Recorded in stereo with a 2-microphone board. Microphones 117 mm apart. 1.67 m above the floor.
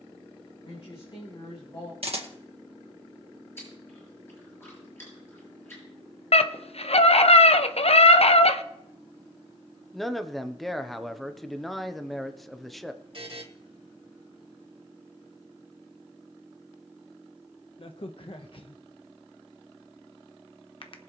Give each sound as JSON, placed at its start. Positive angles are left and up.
{"t": 0.6, "sound": "a woman speaking", "side_deg": 50, "distance_m": 2.5}
{"t": 2.0, "sound": "a camera shutter", "side_deg": -65, "distance_m": 1.9}
{"t": 3.6, "sound": "chewing", "side_deg": 20, "distance_m": 6.5}
{"t": 6.3, "sound": "a scream", "side_deg": 65, "distance_m": 0.9}
{"t": 9.9, "sound": "a man speaking", "side_deg": 0, "distance_m": 0.9}
{"t": 13.1, "sound": "a buzzer", "side_deg": -55, "distance_m": 2.0}
{"t": 17.8, "sound": "a crack", "side_deg": 55, "distance_m": 1.1}